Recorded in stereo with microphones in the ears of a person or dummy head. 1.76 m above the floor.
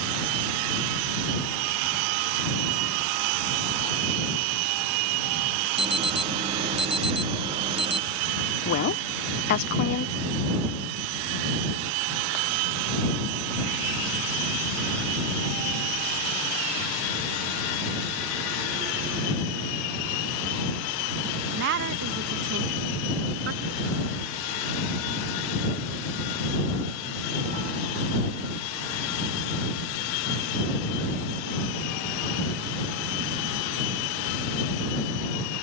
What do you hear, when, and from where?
5.8 s an alarm: 30° right (ahead or behind)
8.7 s a woman speaking: 50° left (ahead or behind)
21.5 s a woman speaking: 55° right (ahead or behind)